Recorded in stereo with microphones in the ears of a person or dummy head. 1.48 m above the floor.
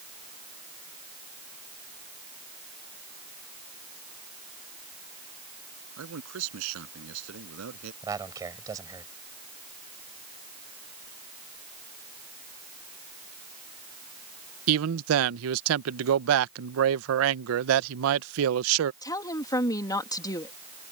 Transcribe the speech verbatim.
I went Christmas shopping yesterday without hit. But I don't care. It doesn't hurt. Even then, he was tempted to go back and brave her anger that he might feel assured. Tell him from me not to do it.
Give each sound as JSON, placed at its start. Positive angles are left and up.
{"t": 6.0, "sound": "a man speaking", "side_deg": -80}
{"t": 8.0, "sound": "a man speaking", "side_deg": -20}
{"t": 14.7, "sound": "a man speaking", "side_deg": -75}
{"t": 19.0, "sound": "a woman speaking", "side_deg": 20}